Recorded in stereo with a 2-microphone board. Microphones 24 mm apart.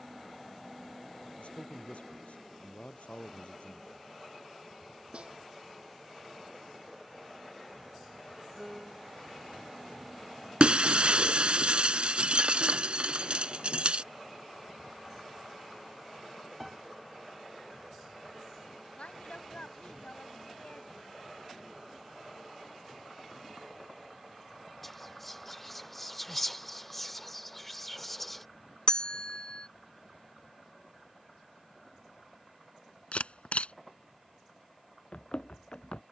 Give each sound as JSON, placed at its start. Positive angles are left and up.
{"t": 1.4, "sound": "a man speaking", "side_deg": 75}
{"t": 5.1, "sound": "a snare drum", "side_deg": -55}
{"t": 8.6, "sound": "a piano", "side_deg": 0}
{"t": 10.6, "sound": "breaking glass", "side_deg": -60}
{"t": 16.6, "sound": "a piano", "side_deg": -5}
{"t": 19.0, "sound": "a woman speaking", "side_deg": 65}
{"t": 24.8, "sound": "whispering", "side_deg": 10}
{"t": 28.9, "sound": "a bell", "side_deg": 40}
{"t": 33.1, "sound": "a camera shutter", "side_deg": 80}
{"t": 35.1, "sound": "running footsteps", "side_deg": 50}